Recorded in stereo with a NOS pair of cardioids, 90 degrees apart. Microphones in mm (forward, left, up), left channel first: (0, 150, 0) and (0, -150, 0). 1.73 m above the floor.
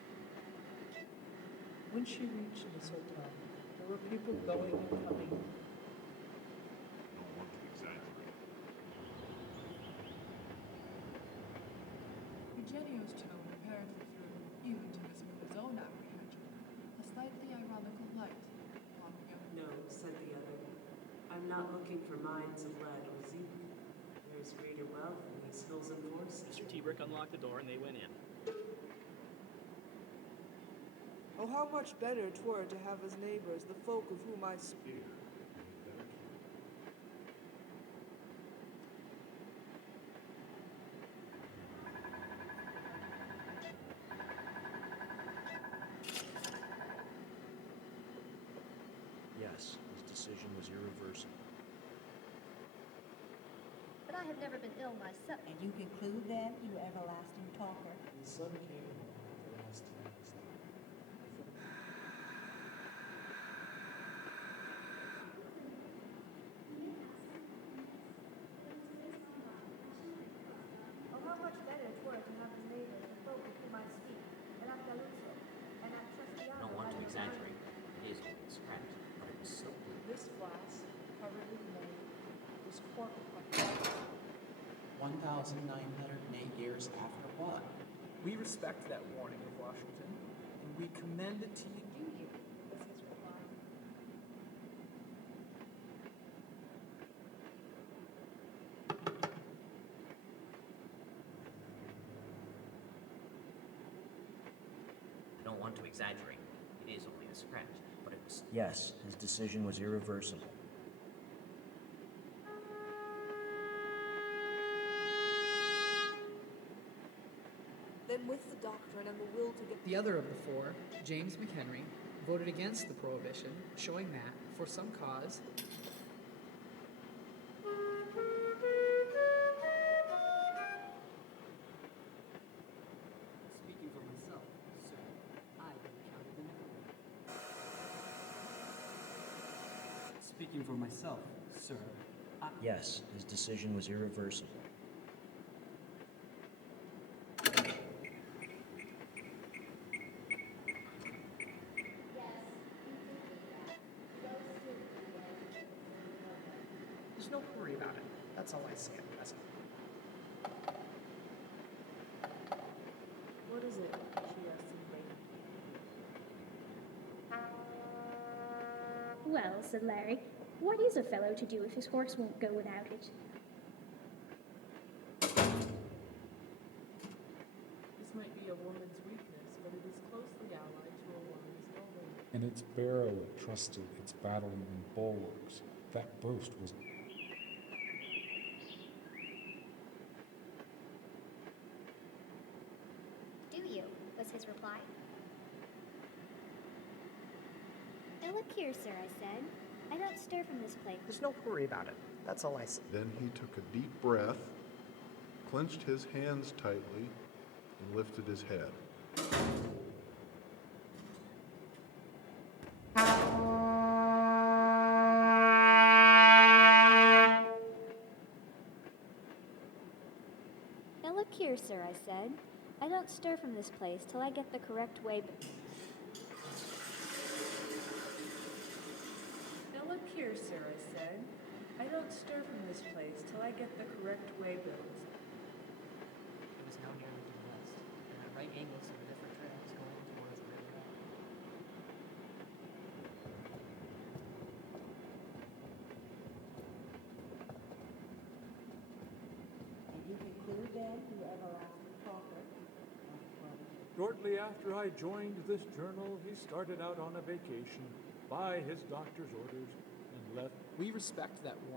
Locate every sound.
1.9 s a woman speaking: 25° left, 2.5 m
4.3 s knocking: 55° right, 0.9 m
7.1 s a man speaking: 30° right, 2 m
8.8 s a bird: 30° right, 5.5 m
12.6 s a woman speaking: 65° left, 2.5 m
19.5 s a woman speaking: 60° right, 5 m
26.4 s a man speaking: 60° right, 0.7 m
28.5 s a cowbell: 10° left, 7.5 m
31.4 s a woman speaking: 25° right, 0.6 m
34.8 s a man speaking: 35° right, 7 m
41.3 s tapping: 60° right, 4.5 m
46.0 s scissors: 50° left, 3 m
49.4 s a man speaking: 55° right, 0.8 m
54.1 s a woman speaking: straight ahead, 1.6 m
55.5 s a woman speaking: 20° left, 1.8 m
58.1 s a man speaking: 10° left, 7.5 m
61.5 s breathing: 50° right, 5 m
65.3 s a woman speaking: 35° right, 6 m
71.1 s a woman speaking: 60° right, 1.9 m
76.5 s a man speaking: 15° right, 4 m
80.1 s a woman speaking: 5° right, 1.8 m
83.5 s a door slam: 35° right, 5.5 m
85.0 s a woman speaking: 30° right, 3 m
88.2 s a man speaking: 10° left, 1.8 m
91.9 s a woman speaking: 25° right, 2.5 m
98.9 s knocking: 15° right, 0.9 m
101.2 s a microwave: 10° right, 7.5 m
105.4 s a man speaking: 65° right, 1.8 m
108.5 s a man speaking: 10° right, 1.3 m
112.5 s a trumpet: straight ahead, 8 m
118.1 s a woman speaking: 20° left, 0.8 m
119.8 s a man speaking: 35° right, 1.1 m
125.6 s cutlery clinking: 25° right, 4 m
127.6 s a flute: 45° left, 2.5 m
133.5 s a man speaking: 5° right, 4 m
137.3 s a hair dryer: 10° right, 3 m
140.2 s a man speaking: 10° left, 2.5 m
142.6 s a man speaking: 30° right, 1.1 m
147.4 s an alarm: 40° left, 3.5 m
152.1 s a woman speaking: 25° right, 5.5 m
157.2 s a man speaking: 40° left, 3 m
160.4 s an alarm clock: 5° right, 4 m
163.5 s a woman speaking: 60° right, 1.8 m
167.3 s a trumpet: 35° left, 3.5 m
169.2 s a woman speaking: 35° right, 0.5 m
175.2 s a door slam: 30° left, 1.8 m
178.0 s a woman speaking: 10° right, 1.7 m
182.3 s a man speaking: 25° right, 1.0 m
186.8 s a bird: 45° left, 1.6 m
193.5 s a woman speaking: 65° left, 1.5 m
198.2 s a woman speaking: 25° left, 0.7 m
201.1 s a man speaking: 10° left, 0.7 m
202.9 s a man speaking: 60° left, 0.8 m
209.2 s a door slam: 40° right, 7 m
212.9 s a trumpet: 5° left, 7 m
221.0 s a woman speaking: 15° left, 0.6 m
225.4 s a toilet flushing: 45° right, 9 m
229.7 s a woman speaking: 45° right, 2.5 m
236.6 s a man speaking: 65° right, 1.5 m
243.0 s footsteps: 5° left, 5.5 m
249.9 s a woman speaking: 20° right, 2 m
254.0 s a man speaking: 10° right, 0.8 m
260.8 s a man speaking: 15° left, 0.6 m